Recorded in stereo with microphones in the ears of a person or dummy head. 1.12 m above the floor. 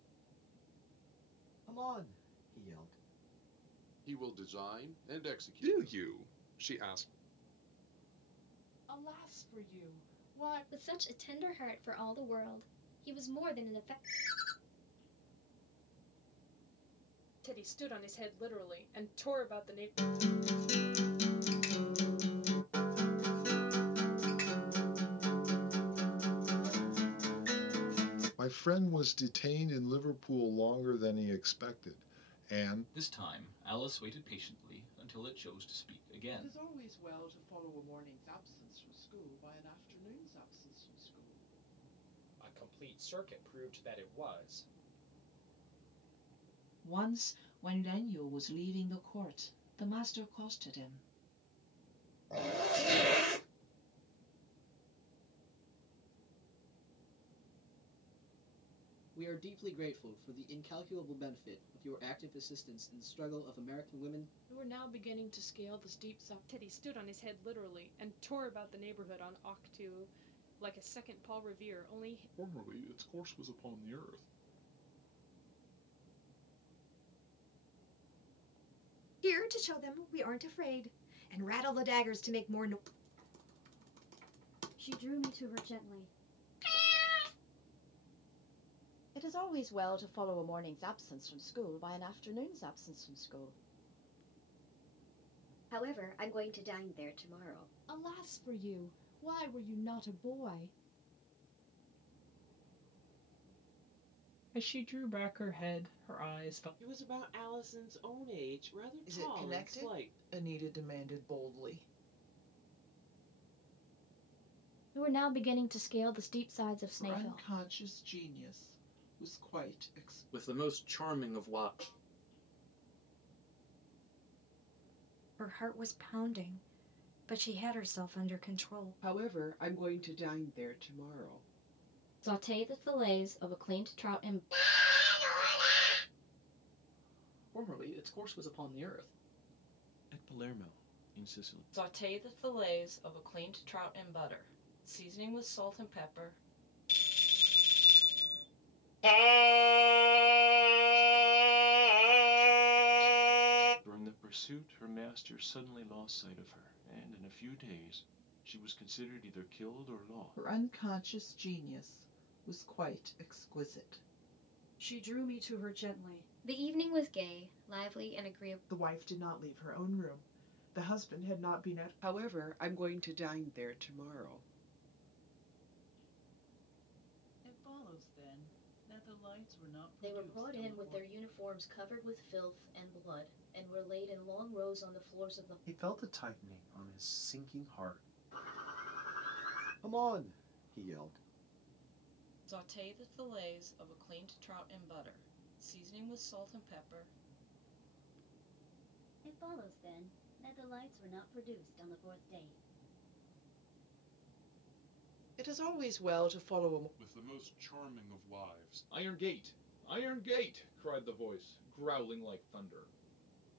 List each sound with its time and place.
1.7 s a man speaking: 10° left (ahead or behind), 1.7 m
4.1 s a man speaking: 30° right (ahead or behind), 0.9 m
5.6 s a man speaking: 50° right (ahead or behind), 0.6 m
8.9 s a woman speaking: 55° left (ahead or behind), 1.8 m
10.7 s a woman speaking: 40° left (ahead or behind), 1.3 m
14.0 s a ringtone: 55° left (ahead or behind), 0.9 m
17.4 s a woman speaking: 20° left (ahead or behind), 1.7 m
20.0 s a guitar: 35° left (ahead or behind), 0.5 m
22.7 s a guitar: 10° left (ahead or behind), 1.1 m
28.4 s a man speaking: 65° left (ahead or behind), 0.5 m
32.9 s a man speaking: 25° left (ahead or behind), 2 m
36.3 s a woman speaking: 50° left (ahead or behind), 1.5 m
42.4 s a man speaking: 25° right (ahead or behind), 0.9 m
46.8 s a woman speaking: 40° left (ahead or behind), 1.6 m
52.3 s a zipper: 5° left (ahead or behind), 1.6 m
59.1 s a man speaking: 25° left (ahead or behind), 2 m
64.5 s a woman speaking: 60° left (ahead or behind), 1.2 m
66.5 s a woman speaking: 35° right (ahead or behind), 0.5 m
72.4 s a man speaking: 15° right (ahead or behind), 0.5 m
79.2 s a woman speaking: 50° left (ahead or behind), 0.7 m
82.9 s typing on a keyboard: 40° right (ahead or behind), 0.7 m
84.8 s a woman speaking: 45° left (ahead or behind), 1.1 m
86.6 s a cat meowing: 65° left (ahead or behind), 0.7 m
89.2 s a woman speaking: 20° left (ahead or behind), 0.6 m
95.7 s a woman speaking: 10° left (ahead or behind), 0.8 m
97.9 s a woman speaking: 25° left (ahead or behind), 0.6 m
104.5 s a woman speaking: 10° left (ahead or behind), 0.9 m
106.8 s a woman speaking: 30° right (ahead or behind), 0.8 m
109.1 s a woman speaking: 20° right (ahead or behind), 1.5 m
115.0 s a woman speaking: 50° left (ahead or behind), 0.7 m
117.0 s a woman speaking: 65° left (ahead or behind), 1.7 m
120.3 s a man speaking: 15° left (ahead or behind), 1.2 m
121.8 s a snare drum: 45° left (ahead or behind), 1.8 m
125.4 s a woman speaking: 10° right (ahead or behind), 1.0 m
129.0 s a woman speaking: 35° left (ahead or behind), 1.1 m
132.2 s a woman speaking: 50° left (ahead or behind), 0.6 m
134.5 s a shout: 70° left (ahead or behind), 0.6 m
137.5 s a man speaking: 10° left (ahead or behind), 1.2 m
140.1 s a man speaking: 55° left (ahead or behind), 0.5 m
141.7 s a woman speaking: 50° left (ahead or behind), 1.9 m
146.9 s a bell: 40° left (ahead or behind), 0.6 m
149.0 s singing: 35° left (ahead or behind), 1.6 m
153.8 s a man speaking: 5° left (ahead or behind), 1.0 m
160.4 s a woman speaking: 50° left (ahead or behind), 1.0 m
164.8 s a woman speaking: 60° left (ahead or behind), 1.6 m
166.4 s a woman speaking: 5° right (ahead or behind), 1.3 m
168.7 s a woman speaking: 75° left (ahead or behind), 0.7 m
172.0 s a woman speaking: 10° right (ahead or behind), 0.8 m
177.4 s a woman speaking: 25° left (ahead or behind), 2.0 m
180.0 s a woman speaking: 45° left (ahead or behind), 1.8 m
185.7 s a man speaking: 15° right (ahead or behind), 1.2 m
188.3 s a bird: 45° left (ahead or behind), 1.8 m
189.8 s a man speaking: 10° right (ahead or behind), 0.7 m
192.5 s a woman speaking: 40° right (ahead or behind), 1.7 m
199.2 s a woman speaking: 10° left (ahead or behind), 1.1 m
205.4 s a woman speaking: 50° right (ahead or behind), 0.8 m
207.0 s a man speaking: 30° right (ahead or behind), 1.8 m
208.9 s a man speaking: 30° left (ahead or behind), 0.7 m